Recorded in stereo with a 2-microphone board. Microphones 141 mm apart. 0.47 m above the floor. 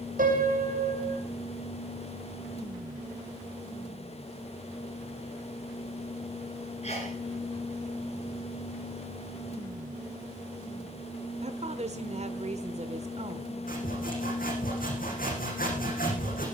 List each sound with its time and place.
0.2 s a piano: 75° right (ahead or behind), 3 m
6.8 s a sneeze: 50° left (ahead or behind), 7 m
11.4 s a woman speaking: 50° right (ahead or behind), 1.2 m
13.7 s sawing: 85° left, 6.5 m